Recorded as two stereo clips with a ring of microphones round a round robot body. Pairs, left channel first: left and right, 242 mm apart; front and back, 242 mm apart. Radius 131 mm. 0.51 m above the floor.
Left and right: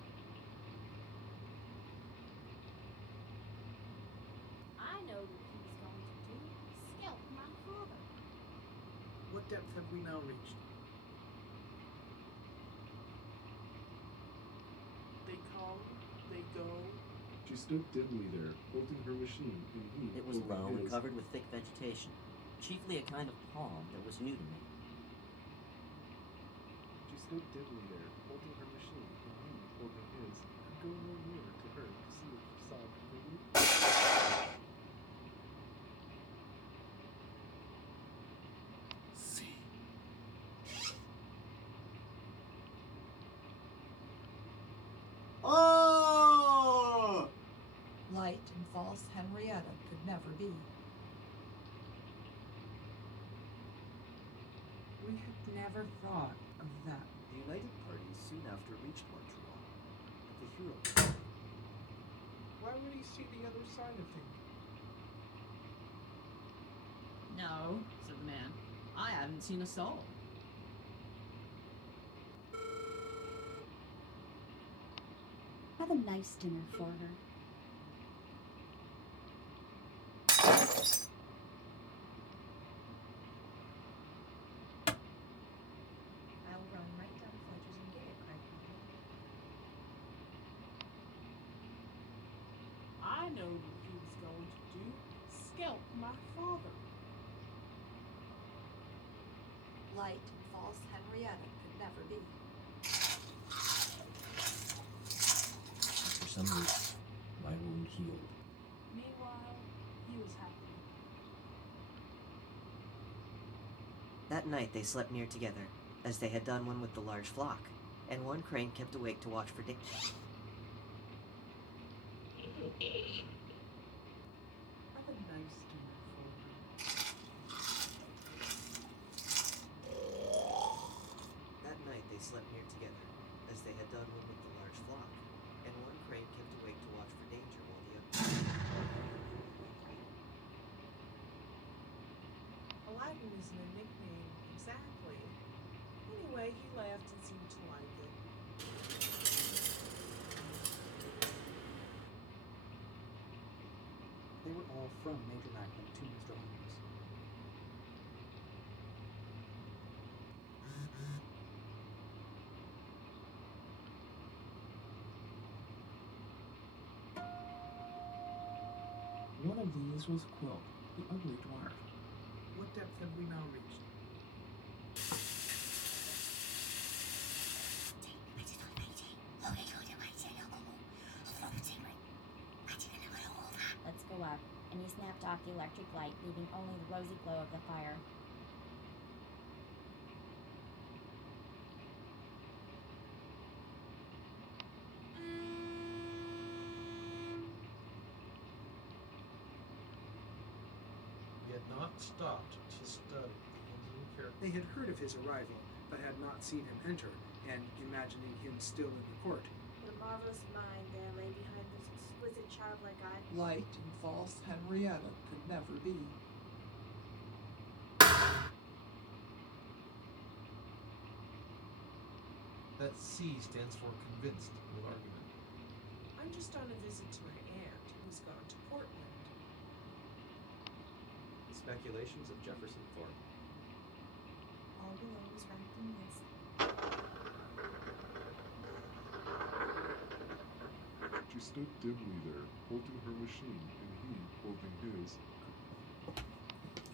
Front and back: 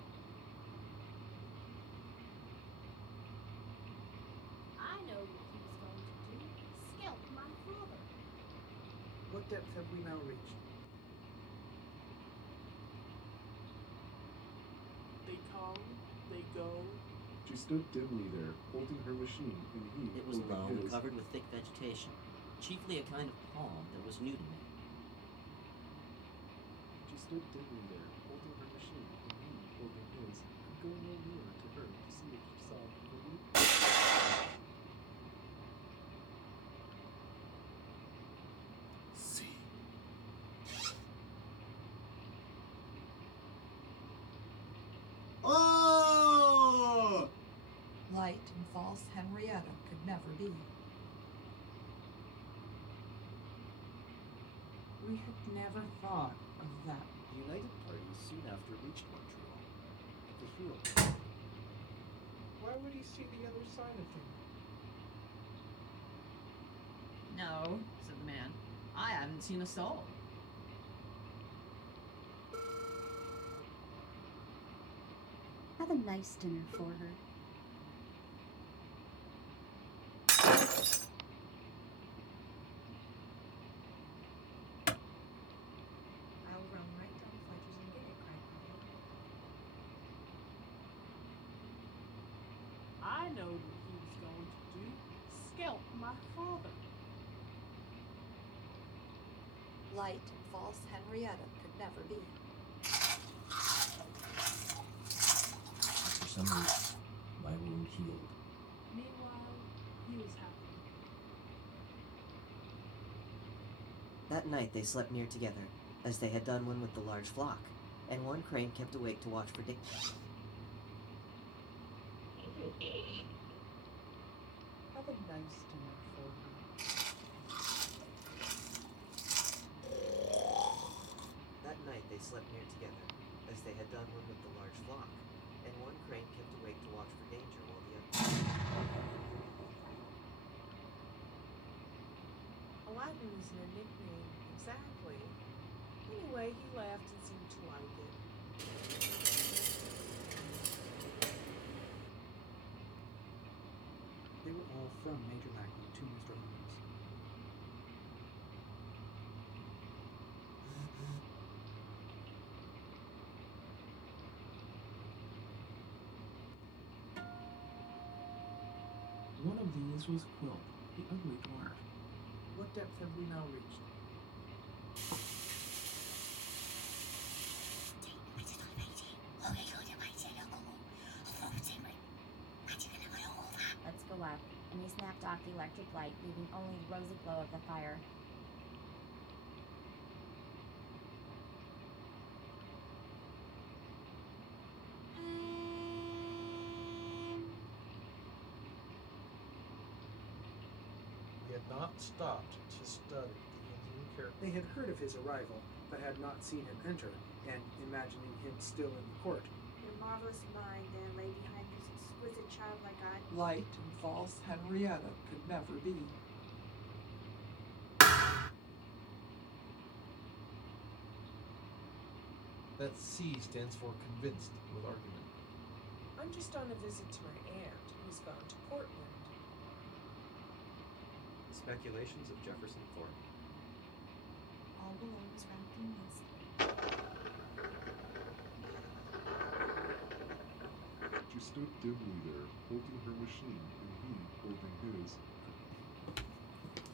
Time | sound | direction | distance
4.8 | a woman speaking | 150° left | 1.4 m
9.3 | a man speaking | 75° left | 1.0 m
15.3 | a woman speaking | 115° right | 1.1 m
17.5 | a man speaking | 75° right | 1.6 m
20.1 | a man speaking | 160° left | 0.9 m
27.1 | a man speaking | 165° right | 0.7 m
33.5 | an explosion | 165° left | 1.0 m
38.8 | whispering | 70° right | 1.7 m
40.6 | a zipper | 140° right | 1.0 m
45.4 | a shout | 10° left | 1.1 m
48.1 | a woman speaking | 145° left | 1.4 m
55.0 | a woman speaking | 60° right | 1.6 m
57.3 | a man speaking | 35° left | 0.6 m
60.8 | a door slam | 110° left | 1.2 m
62.6 | a woman speaking | 125° left | 1.2 m
67.3 | a man speaking | 35° right | 2 m
72.5 | a phone ringing | 90° right | 1.7 m
75.8 | a woman speaking | 55° left | 0.8 m
80.3 | breaking glass | 165° right | 1.0 m
84.9 | a clap | 35° left | 0.6 m
86.4 | a woman speaking | 40° right | 1.8 m
93.0 | a woman speaking | 75° left | 0.7 m
99.9 | a woman speaking | 90° right | 1.5 m
102.8 | chewing | 100° right | 1.3 m
106.0 | a man speaking | 130° left | 1.5 m
108.9 | a woman speaking | 65° left | 1.2 m
114.3 | a man speaking | 5° right | 0.6 m
119.8 | a zipper | 125° left | 0.7 m
122.3 | a squeak | 115° left | 0.5 m
124.9 | a woman speaking | 85° right | 1.6 m
126.8 | chewing | 125° right | 1.0 m
129.8 | snoring | 45° right | 0.5 m
131.6 | a man speaking | 85° left | 1.2 m
138.1 | an explosion | 65° right | 2.0 m
142.9 | a woman speaking | 95° right | 1.5 m
148.6 | a dropped coin | 125° right | 0.6 m
154.4 | a man speaking | 30° left | 0.8 m
160.6 | a phone buzzing | 125° left | 0.6 m
167.2 | a guitar | 170° left | 1.2 m
169.4 | a woman speaking | 140° left | 1.0 m
172.5 | a man speaking | 65° right | 1.1 m
175.0 | frying | 115° left | 0.6 m
178.0 | whispering | 45° right | 0.8 m
183.8 | a woman speaking | 115° left | 0.7 m
195.1 | a violin | 115° right | 0.7 m
201.4 | a man speaking | 105° right | 1.5 m
204.4 | a man speaking | 75° left | 0.9 m
209.8 | a woman speaking | 40° right | 1.6 m
213.3 | a woman speaking | 65° right | 1.1 m
218.0 | a thud | 160° right | 0.8 m
222.8 | a man speaking | 65° right | 1.5 m
226.2 | a woman speaking | 90° right | 2.0 m
231.5 | a man speaking | 35° right | 1.0 m
234.8 | a woman speaking | 50° right | 1.9 m
236.6 | a dropped coin | 55° right | 1.4 m
241.3 | a man speaking | 175° right | 0.8 m
245.7 | footsteps | 20° right | 1.2 m